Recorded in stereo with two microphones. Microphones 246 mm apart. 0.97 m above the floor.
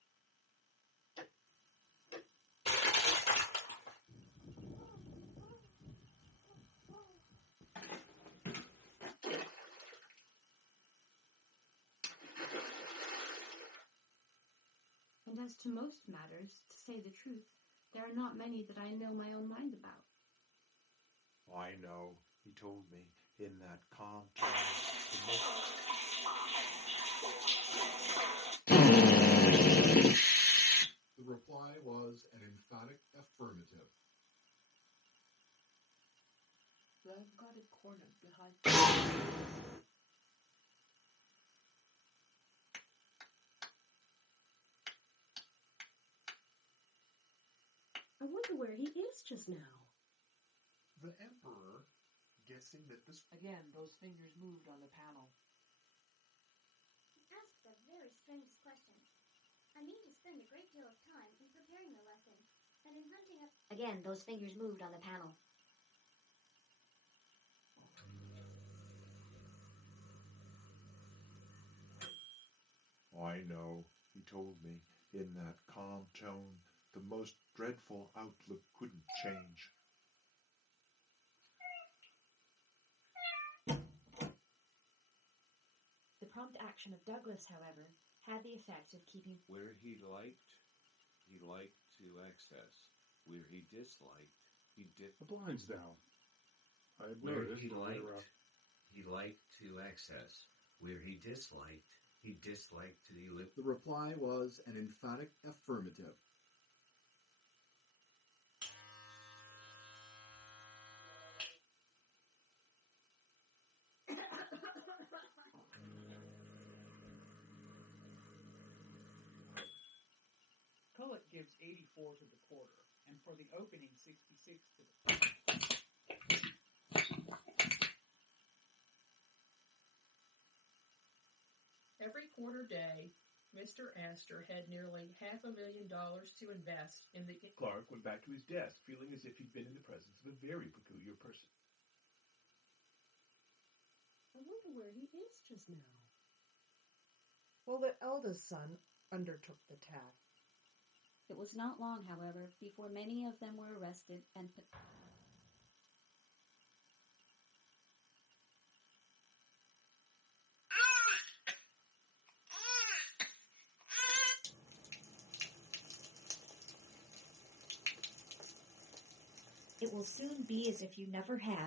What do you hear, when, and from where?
1.2 s ticking: 20° left (ahead or behind), 0.7 m
2.6 s crushing: 20° left (ahead or behind), 1.7 m
4.1 s a bird: 20° left (ahead or behind), 1.5 m
7.6 s footsteps: 5° left (ahead or behind), 1.3 m; by 9.1 s 10° left (ahead or behind), 0.9 m
9.2 s a splash: 35° left (ahead or behind), 1.4 m
15.3 s a woman speaking: 80° left, 1.1 m
21.5 s a man speaking: 5° right (ahead or behind), 0.9 m
24.4 s dripping: 25° right (ahead or behind), 0.5 m
28.7 s a drill: 40° left (ahead or behind), 0.8 m
31.2 s a man speaking: 40° left (ahead or behind), 1.9 m
37.0 s a woman speaking: 40° left (ahead or behind), 1.0 m
38.6 s an explosion: 5° right (ahead or behind), 0.6 m
42.7 s a clap: centre (ahead or behind), 1.5 m
48.2 s a woman speaking: 50° left (ahead or behind), 1.0 m
51.0 s a man speaking: 10° right (ahead or behind), 1.2 m
53.3 s a woman speaking: 20° right (ahead or behind), 1.1 m
57.2 s a woman speaking: 35° left (ahead or behind), 1.6 m
63.7 s a woman speaking: 5° left (ahead or behind), 1.4 m
67.8 s a microwave: 40° left (ahead or behind), 1.6 m
73.1 s a man speaking: centre (ahead or behind), 0.6 m
79.1 s a cat meowing: 10° right (ahead or behind), 1.5 m
83.7 s a door slam: 25° right (ahead or behind), 1.0 m
86.2 s a woman speaking: 25° right (ahead or behind), 0.7 m
89.5 s a man speaking: 25° left (ahead or behind), 0.6 m
95.2 s a man speaking: 20° right (ahead or behind), 1.1 m
97.2 s a man speaking: 40° left (ahead or behind), 1.6 m
103.6 s a man speaking: 65° left (ahead or behind), 0.7 m
108.6 s a buzzer: 5° right (ahead or behind), 1.2 m
114.1 s a cough: 35° left (ahead or behind), 1.3 m
115.5 s a microwave: 5° right (ahead or behind), 0.8 m
120.9 s a woman speaking: 30° left (ahead or behind), 0.9 m
125.0 s a pop: 25° left (ahead or behind), 0.5 m
132.0 s a woman speaking: 50° left (ahead or behind), 1.4 m
137.6 s a man speaking: 35° left (ahead or behind), 1.0 m
144.3 s a woman speaking: 40° left (ahead or behind), 1.1 m
147.7 s a woman speaking: 35° right (ahead or behind), 0.6 m
151.3 s a woman speaking: 25° left (ahead or behind), 0.5 m
154.7 s an explosion: 5° right (ahead or behind), 1.3 m
160.7 s a baby crying: 5° left (ahead or behind), 0.7 m
164.4 s dripping: 10° right (ahead or behind), 0.8 m
169.8 s a woman speaking: 30° right (ahead or behind), 0.7 m